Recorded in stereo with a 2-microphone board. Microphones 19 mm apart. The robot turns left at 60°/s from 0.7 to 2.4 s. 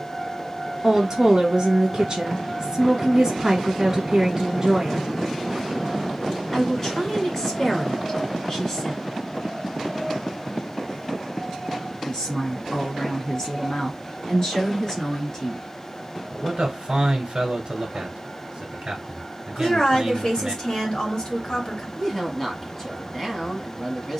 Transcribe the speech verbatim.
Old Toller was in the kitchen, smoking his pipe without appearing to enjoy it. "I will try an experiment," she said. He smiled all around his little mouth and showed his knowing teeth. "What a fine fellow to look at," said the captain. Clear-eyed, their faces tanned almost to a copper color. We don't knock each other down and run the risk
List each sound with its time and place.
0.8 s a woman speaking: 30° right, 1.2 m; by 5.1 s 125° right, 1.2 m
6.5 s a woman speaking: 25° left (ahead or behind), 2.5 m
12.1 s a woman speaking: 35° left (ahead or behind), 1.9 m
16.3 s a man speaking: 45° right (ahead or behind), 1.4 m
19.6 s a woman speaking: 40° left (ahead or behind), 2 m
22.0 s a woman speaking: 10° left (ahead or behind), 1.1 m